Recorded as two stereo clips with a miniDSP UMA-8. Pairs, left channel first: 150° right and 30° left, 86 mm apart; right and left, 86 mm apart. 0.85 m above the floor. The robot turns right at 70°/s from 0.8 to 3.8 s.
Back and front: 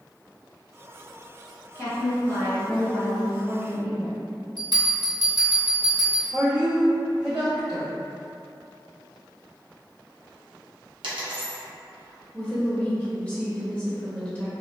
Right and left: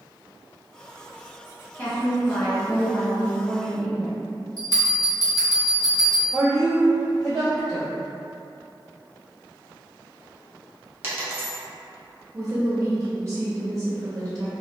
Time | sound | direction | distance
1.8 | a woman speaking | 150° right | 1.0 m
4.6 | a bell | 45° left | 1.2 m
6.3 | a woman speaking | 5° right | 1.3 m
11.0 | a dropped coin | 25° left | 0.7 m
12.3 | a woman speaking | 140° left | 0.7 m